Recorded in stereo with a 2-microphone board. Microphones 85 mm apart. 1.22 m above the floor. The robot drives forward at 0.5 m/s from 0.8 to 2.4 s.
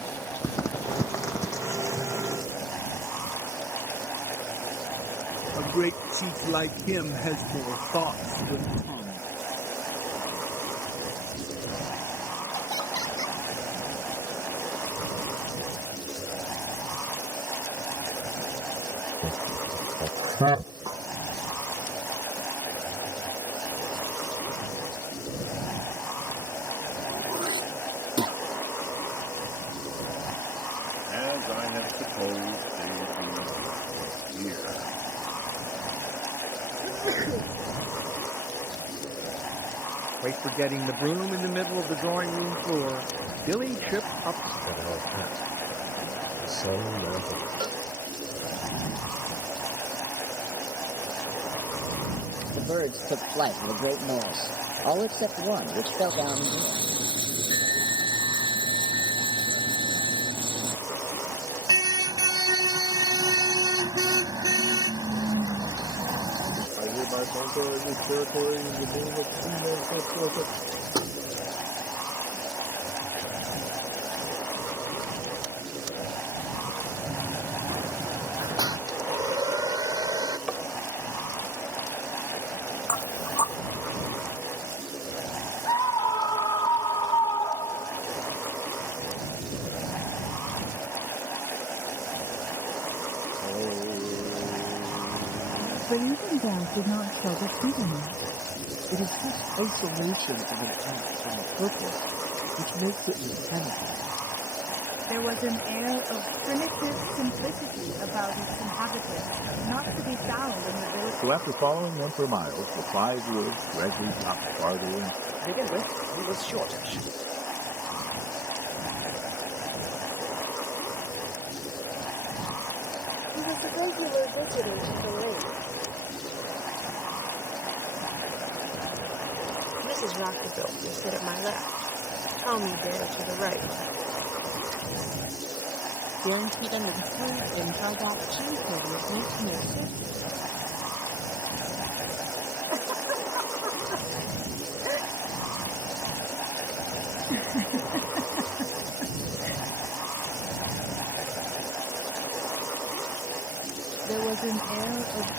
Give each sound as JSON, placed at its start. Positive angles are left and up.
{"t": 0.4, "sound": "crumpling", "side_deg": 35}
{"t": 5.6, "sound": "a man speaking", "side_deg": 35}
{"t": 12.5, "sound": "laughter", "side_deg": 55}
{"t": 19.2, "sound": "laughter", "side_deg": -70}
{"t": 20.9, "sound": "a snare drum", "side_deg": -50}
{"t": 27.0, "sound": "throat clearing", "side_deg": -70}
{"t": 31.1, "sound": "a man speaking", "side_deg": -30}
{"t": 36.8, "sound": "a sneeze", "side_deg": -40}
{"t": 40.2, "sound": "a man speaking", "side_deg": -15}
{"t": 44.7, "sound": "a man speaking", "side_deg": 55}
{"t": 47.6, "sound": "a cowbell", "side_deg": -70}
{"t": 52.6, "sound": "a man speaking", "side_deg": -70}
{"t": 56.1, "sound": "a dropped coin", "side_deg": -75}
{"t": 61.7, "sound": "a car horn", "side_deg": -55}
{"t": 66.8, "sound": "a man speaking", "side_deg": -55}
{"t": 70.5, "sound": "a microwave", "side_deg": -60}
{"t": 77.1, "sound": "running footsteps", "side_deg": -50}
{"t": 78.9, "sound": "a hair dryer", "side_deg": -50}
{"t": 80.5, "sound": "tapping", "side_deg": -5}
{"t": 82.9, "sound": "knocking", "side_deg": 60}
{"t": 85.7, "sound": "a scream", "side_deg": 70}
{"t": 93.3, "sound": "singing", "side_deg": -45}
{"t": 95.9, "sound": "a woman speaking", "side_deg": 55}
{"t": 98.9, "sound": "a man speaking", "side_deg": -65}
{"t": 105.1, "sound": "a woman speaking", "side_deg": -30}
{"t": 111.2, "sound": "a man speaking", "side_deg": -45}
{"t": 115.4, "sound": "a man speaking", "side_deg": -5}
{"t": 123.3, "sound": "a woman speaking", "side_deg": 65}
{"t": 129.8, "sound": "a woman speaking", "side_deg": -5}
{"t": 136.2, "sound": "a woman speaking", "side_deg": -70}
{"t": 142.7, "sound": "a giggle", "side_deg": -45}
{"t": 147.1, "sound": "a giggle", "side_deg": 25}
{"t": 154.1, "sound": "a woman speaking", "side_deg": -15}